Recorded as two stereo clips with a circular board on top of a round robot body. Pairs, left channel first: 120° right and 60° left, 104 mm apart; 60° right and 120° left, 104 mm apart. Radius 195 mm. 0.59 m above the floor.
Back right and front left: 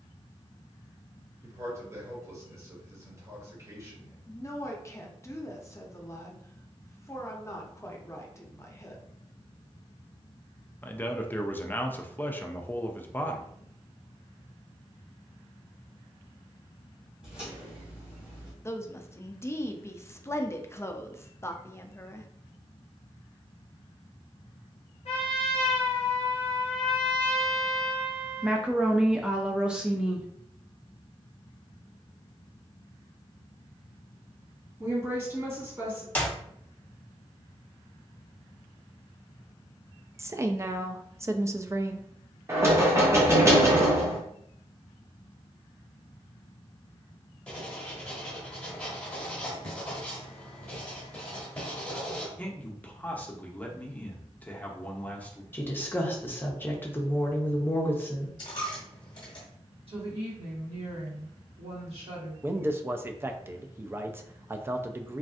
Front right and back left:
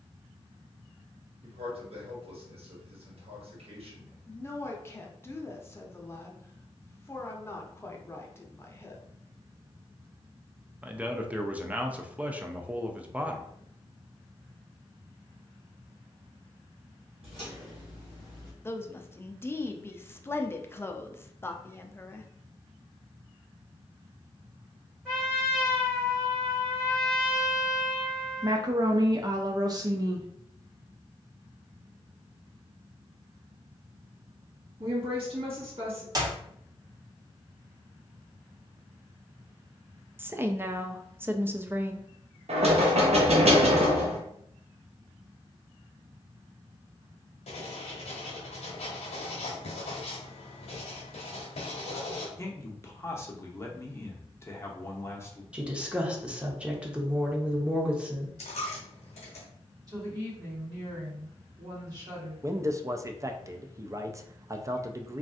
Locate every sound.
1.4 s a man speaking: 120° left, 1.5 m
4.3 s a woman speaking: 95° right, 0.9 m
10.8 s a man speaking: 175° right, 0.6 m
17.2 s footsteps: 145° left, 1.3 m; by 18.5 s 115° left, 1.6 m
18.6 s a woman speaking: 95° right, 0.6 m
25.1 s a trumpet: 150° right, 0.7 m
28.4 s a woman speaking: 135° left, 0.6 m
34.8 s a woman speaking: 120° left, 1.8 m
36.1 s a clap: 165° left, 1.1 m
40.2 s a woman speaking: 80° left, 0.5 m
42.5 s knocking: 125° left, 0.8 m
47.5 s writing: 40° right, 0.6 m
52.4 s a man speaking: 65° right, 1.0 m
55.5 s a woman speaking: 170° right, 1.0 m
58.4 s a dropped coin: 70° right, 0.7 m
59.9 s a woman speaking: 75° left, 2.0 m
62.4 s a man speaking: 105° left, 0.6 m